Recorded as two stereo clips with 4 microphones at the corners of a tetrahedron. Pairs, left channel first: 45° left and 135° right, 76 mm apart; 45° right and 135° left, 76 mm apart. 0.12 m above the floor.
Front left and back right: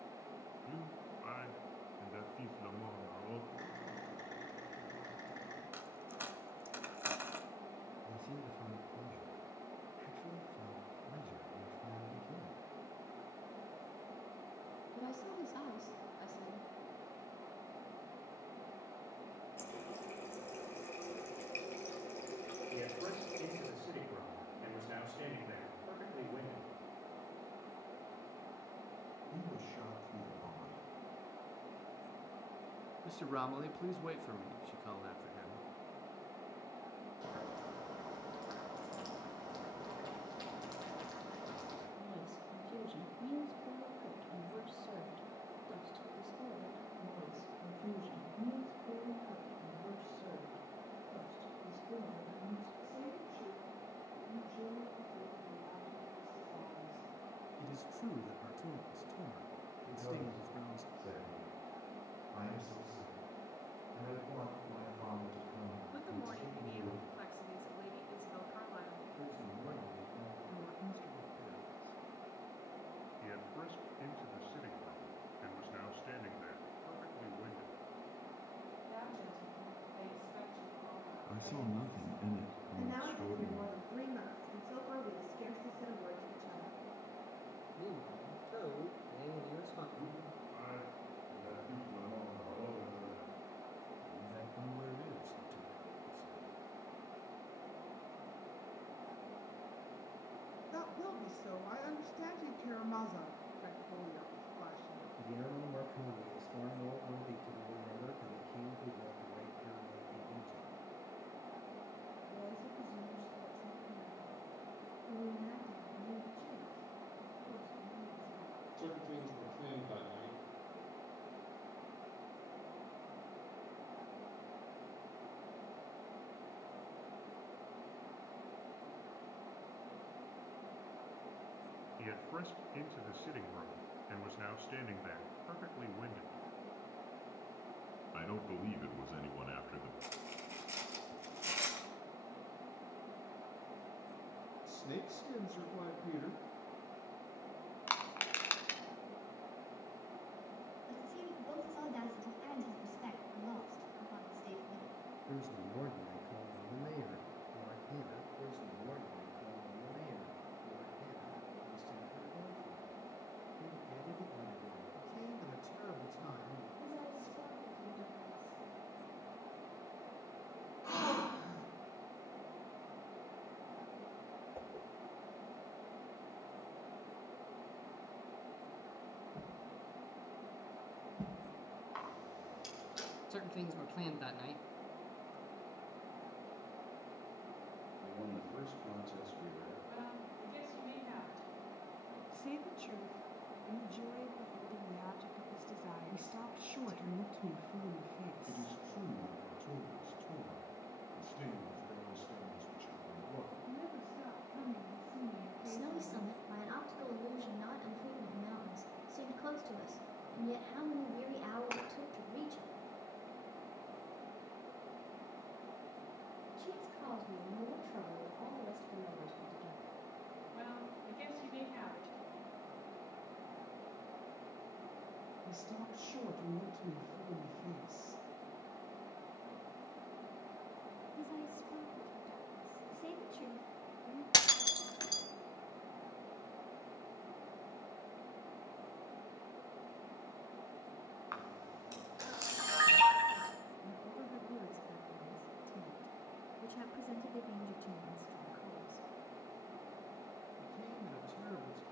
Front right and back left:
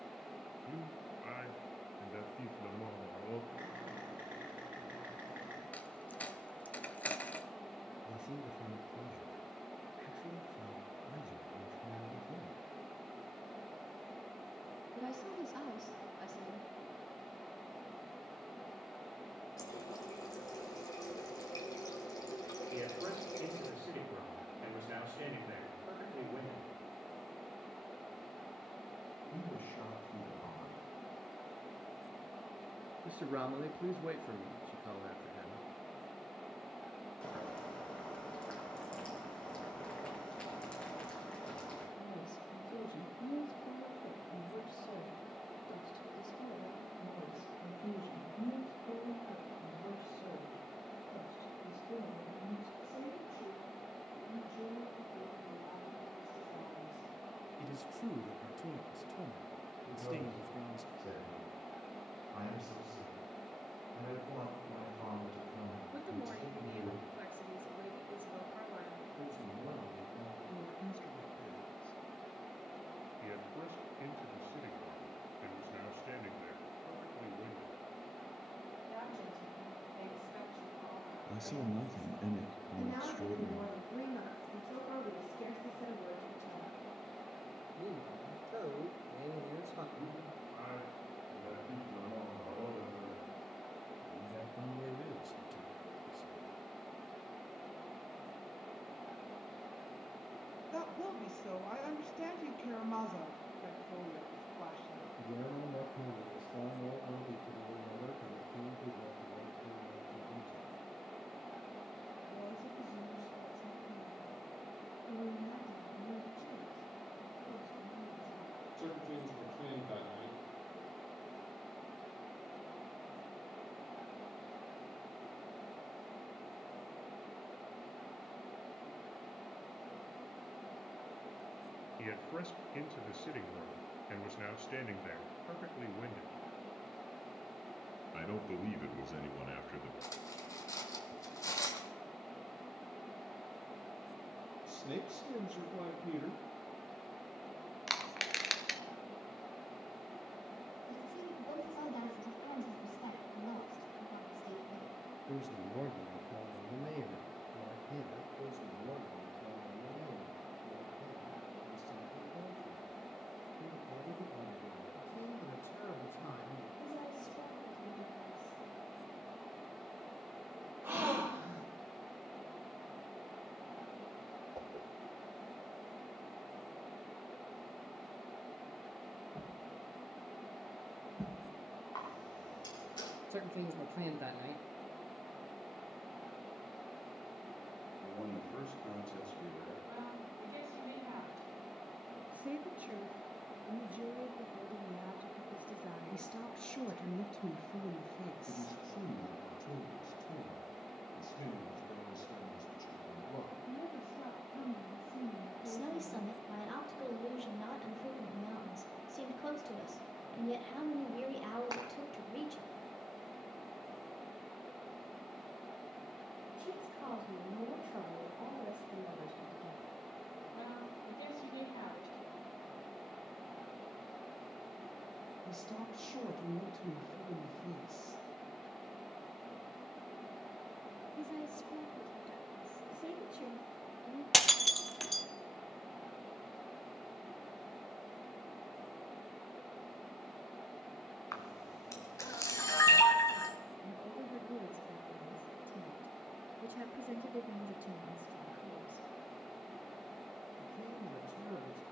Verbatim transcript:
Oui, pareil. Les batteries, finalement, avant, Nasıl efendim? Of, çok soğuk ya. Isaac, what's going on here? But I saw his eyes, I said. He had pressed into the sitting room and was now standing there, perfectly winded. He was shot through the heart. Mister Romilly, please wait for me, she called after him. Yes, confusion. News for effect on which side? Text discovered. Noise, confusion. News for effect on which side? Text discovered and say the truth. Prematurely before the reality is disguised. It is true that our tunic is torn and stained with brown, said he. I am so sick, and I want my father to come. But the morning had no perplexities awaiting Isabel Carlyle. It's well because your instrument is. He had pressed into the sitting room and was now standing there, perfectly winded. Now, gentlemen, I expect you all have. I saw nothing in it. And now it's been more than three months, and so far we have scarcely said a word to each other. Meanwhile, Toad, laying near his phone. I, and that people are all over there. Leave that thing where it is, Lieutenant, he said. That will be so. I understand you, Karamazov, read Folio, flashing up. Guillermo Marconi is far more worthy to be remembered than the king who built the Great Pyramid in Egypt. The voice of the Jews fourteenth Commandment. Were we imagining a new chant? Of course, we knew it was not. Certain dreams were planned that night. He had pressed into the sitting room and was now standing there, perfectly winded. I don't believe it was anyone after them. Snakeskins, replied Peter. But it seems both his audacity and his respect are lost, replied the state committee. There's an ordinary call on the mayor. Mark Hanna. There's an ordinary call on the mayor. Mark Hanna. And Senator Garfield. He regarded the auditor. It came at a terrible time. His eyes sparkled in the darkness. Certain things were planned that night. We won the first contest we were at. Well, I guess you may have it. Say the truth. Prematurely beholding the object of his desire, he stopped short and looked me full in the face. It is true that our tunic is torn and stained with brown stones which have been blood. I never stopped coming and singing your praises. The snowy summit, by an optical illusion not unfrequent in mountains, seemed close to us, and yet how many weary hours it took to reach it. She has caused me more trouble than all the rest of the lovers put together. Well, I guess you may have it. He stopped short and looked me full in the face. His eyes sparkled in the darkness. Say the truth. You... I have overheard words of that woman's tonight, which have presented their beams of to me in strong colors. It came at a terrible time.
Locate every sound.
0.7 s a man speaking: 90° left, 1.5 m; by 3.4 s 40° right, 1.5 m
3.5 s typing on a keyboard: 160° right, 7 m
5.7 s a dropped coin: 100° right, 0.7 m
8.1 s a man speaking: 170° right, 1.1 m
14.9 s a woman speaking: 45° left, 4.5 m
19.6 s a running tap: 10° right, 1.7 m
22.7 s a man speaking: 160° right, 8.5 m
29.3 s a man speaking: 105° right, 4 m
33.0 s a man speaking: 140° left, 1.1 m
37.2 s boiling: 120° right, 4 m
42.0 s a woman speaking: 55° right, 3.5 m
47.0 s a woman speaking: 90° right, 6.5 m
52.8 s a woman speaking: 100° right, 9 m
57.6 s a man speaking: 45° left, 1.7 m
59.8 s a man speaking: 135° right, 10 m
65.9 s a woman speaking: 90° left, 1.7 m
69.2 s a man speaking: 170° left, 5.5 m
70.5 s a woman speaking: 10° left, 1.2 m
73.2 s a man speaking: 100° left, 1.9 m
78.9 s a woman speaking: 130° right, 9 m
81.3 s a man speaking: 35° left, 1.2 m
82.8 s a woman speaking: 90° right, 4 m
87.8 s a man speaking: 85° left, 3 m
90.0 s a man speaking: 160° right, 7 m
94.0 s a man speaking: 135° right, 1.8 m
100.7 s a woman speaking: 35° left, 1.8 m
105.2 s a man speaking: 40° right, 2.5 m
112.2 s a woman speaking: 80° right, 7 m
118.8 s a man speaking: 135° right, 7 m
132.0 s a man speaking: 110° right, 1.3 m
138.1 s a man speaking: 40° left, 1.4 m
140.0 s cutlery clinking: 85° right, 1.7 m
144.7 s a man speaking: 60° left, 1.8 m
147.9 s crushing: 45° left, 1.2 m
150.9 s a woman speaking: 40° right, 9.5 m
155.3 s a man speaking: 45° left, 2 m
158.4 s a man speaking: 150° left, 3 m
164.9 s a man speaking: 10° left, 3 m
166.8 s a woman speaking: 65° right, 9.5 m
170.8 s a gasp: 75° left, 3.5 m
174.6 s a whoosh: 165° left, 1.0 m
179.3 s a whoosh: 140° right, 2.5 m
181.9 s a camera shutter: 50° right, 5 m
183.3 s a man speaking: 120° left, 1.3 m
188.0 s a man speaking: 120° right, 4.5 m
189.9 s a woman speaking: 175° right, 7 m
192.3 s a woman speaking: 105° left, 1.1 m
196.1 s a woman speaking: 105° right, 1.2 m
198.5 s a man speaking: 30° right, 4 m
203.7 s a woman speaking: 80° right, 2 m
205.6 s a woman speaking: 135° right, 2.5 m
211.7 s a clap: 160° left, 2.5 m
216.6 s a woman speaking: 150° right, 5 m
220.5 s a woman speaking: 60° right, 8 m
225.4 s a woman speaking: 130° right, 3 m
231.2 s a woman speaking: 15° left, 1.8 m
232.9 s a woman speaking: 90° left, 1.2 m
234.3 s breaking glass: 45° left, 0.9 m
241.3 s a camera shutter: 95° right, 2 m
243.8 s a woman speaking: 90° left, 1.6 m
250.6 s a man speaking: straight behind, 2.5 m